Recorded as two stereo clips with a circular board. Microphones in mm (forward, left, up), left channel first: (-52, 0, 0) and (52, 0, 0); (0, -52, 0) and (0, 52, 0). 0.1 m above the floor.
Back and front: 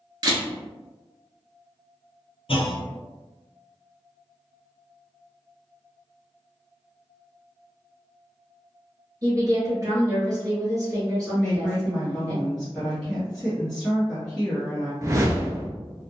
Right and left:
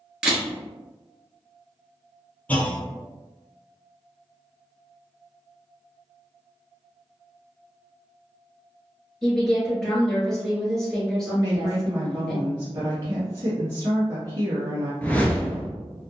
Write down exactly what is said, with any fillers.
He began to drum nervously with his fingers on I'm the desk. striking my bones, but I can't sit and starve out here, and I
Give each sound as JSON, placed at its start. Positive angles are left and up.
{"t": 0.2, "sound": "a camera shutter", "azimuth_deg": 10, "distance_m": 1.2}
{"t": 2.5, "sound": "a clunk", "azimuth_deg": -165, "distance_m": 0.7}
{"t": 9.2, "sound": "a woman speaking", "azimuth_deg": -5, "distance_m": 1.5}
{"t": 11.3, "sound": "a woman speaking", "azimuth_deg": 100, "distance_m": 1.3}
{"t": 15.0, "sound": "a whoosh", "azimuth_deg": -25, "distance_m": 0.7}